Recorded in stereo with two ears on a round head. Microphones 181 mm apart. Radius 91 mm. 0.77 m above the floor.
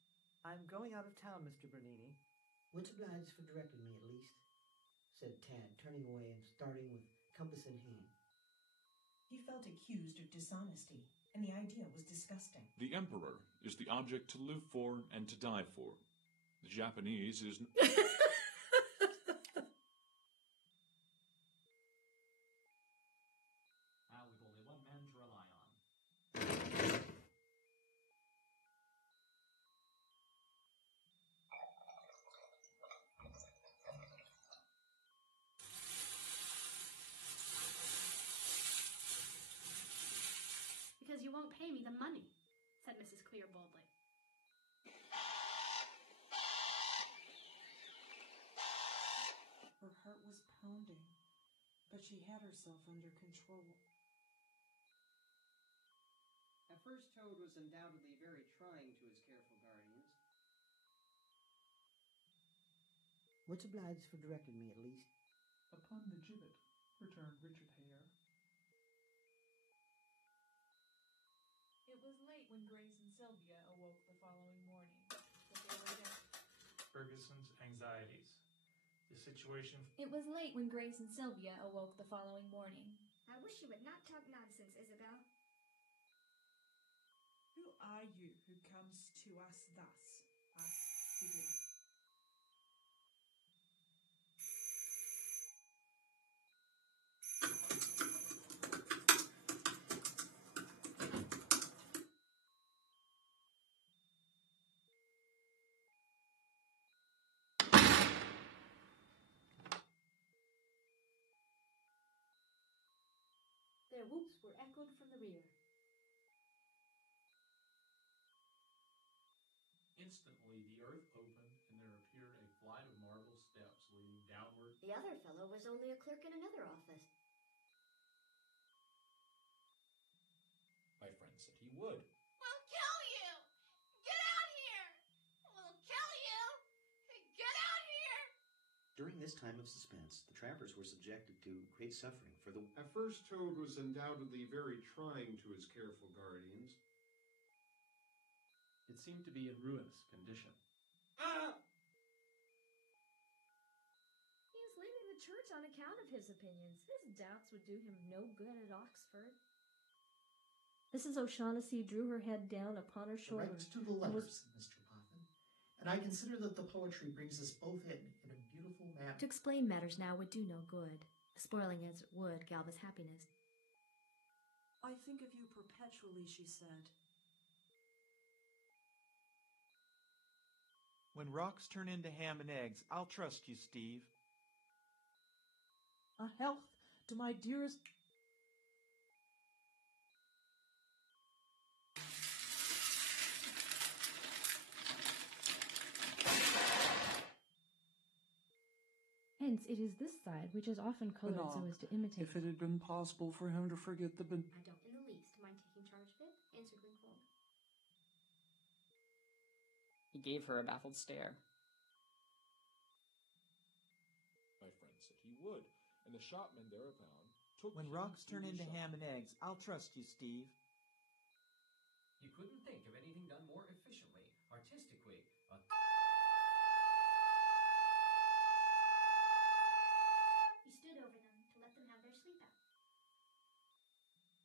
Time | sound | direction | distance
0.4 | a man speaking | 10° right (ahead or behind) | 1.2 m
2.7 | a man speaking | 55° right (ahead or behind) | 4.5 m
9.3 | a woman speaking | 35° left (ahead or behind) | 4 m
12.8 | a man speaking | 35° right (ahead or behind) | 0.7 m
17.8 | a giggle | 45° right (ahead or behind) | 0.7 m
24.1 | a man speaking | 15° left (ahead or behind) | 3 m
26.3 | a rattle | 40° left (ahead or behind) | 0.6 m
31.5 | a running tap | 45° right (ahead or behind) | 2.5 m
35.6 | crumpling | 55° right (ahead or behind) | 3.5 m
41.0 | a woman speaking | 70° right (ahead or behind) | 1.7 m
44.9 | a bird | 30° left (ahead or behind) | 0.6 m
49.8 | a woman speaking | 20° right (ahead or behind) | 1.8 m
56.7 | a man speaking | 40° right (ahead or behind) | 1.8 m
63.5 | a man speaking | 15° right (ahead or behind) | 0.6 m
65.7 | a woman speaking | 5° right (ahead or behind) | 1.3 m
71.9 | a woman speaking | 35° left (ahead or behind) | 3.5 m
75.1 | a dropped coin | 60° left (ahead or behind) | 3 m
76.9 | a man speaking | 60° right (ahead or behind) | 3.5 m
80.0 | a woman speaking | 20° right (ahead or behind) | 1.5 m
83.3 | a woman speaking | 60° right (ahead or behind) | 1.7 m
87.6 | a woman speaking | 40° left (ahead or behind) | 1.5 m
90.6 | a doorbell | 55° right (ahead or behind) | 3 m
97.4 | typing on a keyboard | 65° right (ahead or behind) | 2.5 m
101.0 | a thud | 60° right (ahead or behind) | 3 m
107.6 | a door slam | 60° right (ahead or behind) | 0.6 m
113.9 | a woman speaking | 20° left (ahead or behind) | 3 m
120.0 | a man speaking | 65° right (ahead or behind) | 3 m
124.8 | a woman speaking | 60° right (ahead or behind) | 2.5 m
131.0 | a man speaking | 35° right (ahead or behind) | 2 m
132.4 | a shout | 80° right | 2 m
139.0 | a man speaking | 40° right (ahead or behind) | 2.0 m
142.8 | a man speaking | 50° right (ahead or behind) | 3 m
148.9 | a man speaking | 70° right (ahead or behind) | 1.3 m
151.2 | a scream | 50° right (ahead or behind) | 3 m
154.5 | a woman speaking | 50° right (ahead or behind) | 0.9 m
160.9 | a woman speaking | centre (ahead or behind) | 0.9 m
163.3 | a man speaking | 65° right (ahead or behind) | 4 m
169.2 | a woman speaking | 55° left (ahead or behind) | 0.7 m
174.8 | a woman speaking | 75° right (ahead or behind) | 1.7 m
181.2 | a man speaking | 5° right (ahead or behind) | 0.6 m
186.2 | a woman speaking | 15° left (ahead or behind) | 0.8 m
187.8 | a finger snap | 25° right (ahead or behind) | 1.4 m
192.0 | dishes clattering | 60° right (ahead or behind) | 1.2 m
196.2 | an explosion | 45° left (ahead or behind) | 3 m
199.4 | a woman speaking | 5° right (ahead or behind) | 0.6 m
201.2 | a woman speaking | 10° right (ahead or behind) | 0.8 m
204.5 | a woman speaking | 75° right (ahead or behind) | 2 m
210.1 | a man speaking | 25° left (ahead or behind) | 0.5 m
214.6 | a man speaking | 30° left (ahead or behind) | 0.9 m
217.7 | a man speaking | 20° left (ahead or behind) | 0.5 m
222.2 | a man speaking | 55° right (ahead or behind) | 4.5 m
225.7 | a flute | 70° right (ahead or behind) | 1.1 m
230.7 | a woman speaking | 40° right (ahead or behind) | 4 m